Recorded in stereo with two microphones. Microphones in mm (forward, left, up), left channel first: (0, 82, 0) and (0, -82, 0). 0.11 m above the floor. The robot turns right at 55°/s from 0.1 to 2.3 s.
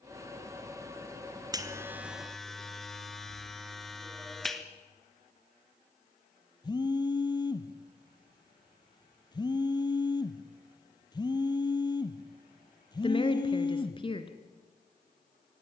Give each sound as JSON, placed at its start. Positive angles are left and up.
{"t": 1.5, "sound": "a buzzer", "side_deg": -25, "distance_m": 1.4}
{"t": 6.6, "sound": "a phone buzzing", "side_deg": 25, "distance_m": 1.2}
{"t": 13.0, "sound": "a woman speaking", "side_deg": 30, "distance_m": 1.8}